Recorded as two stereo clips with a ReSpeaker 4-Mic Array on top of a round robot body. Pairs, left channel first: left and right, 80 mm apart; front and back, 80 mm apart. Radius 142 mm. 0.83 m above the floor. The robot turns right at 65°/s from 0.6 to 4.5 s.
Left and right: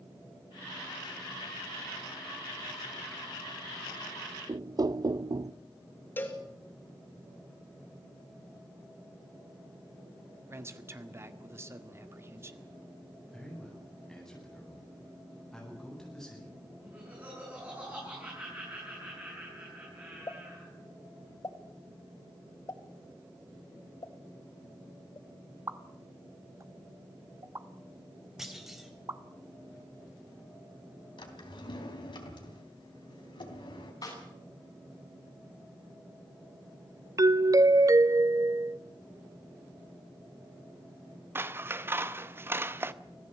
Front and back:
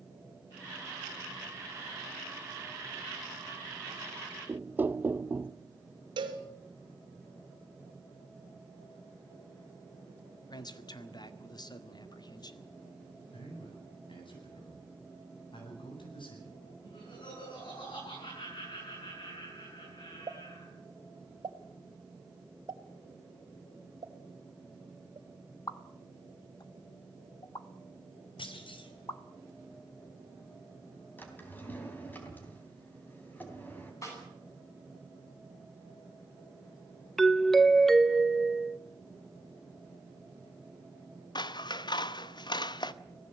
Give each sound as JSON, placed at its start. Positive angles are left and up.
{"t": 4.5, "sound": "knocking", "azimuth_deg": -120, "distance_m": 0.7}
{"t": 6.2, "sound": "a cowbell", "azimuth_deg": 155, "distance_m": 2.5}
{"t": 10.5, "sound": "a man speaking", "azimuth_deg": -30, "distance_m": 1.9}
{"t": 13.3, "sound": "a man speaking", "azimuth_deg": 5, "distance_m": 9.0}
{"t": 16.8, "sound": "laughter", "azimuth_deg": -20, "distance_m": 9.0}
{"t": 20.3, "sound": "a pop", "azimuth_deg": 140, "distance_m": 2.0}
{"t": 25.7, "sound": "a pop", "azimuth_deg": -35, "distance_m": 1.2}
{"t": 28.4, "sound": "a clunk", "azimuth_deg": -5, "distance_m": 3.5}
{"t": 31.2, "sound": "a drawer", "azimuth_deg": 70, "distance_m": 3.5}
{"t": 34.0, "sound": "a snare drum", "azimuth_deg": 50, "distance_m": 9.0}
{"t": 37.2, "sound": "a doorbell", "azimuth_deg": -85, "distance_m": 0.9}
{"t": 41.4, "sound": "scissors", "azimuth_deg": -30, "distance_m": 0.8}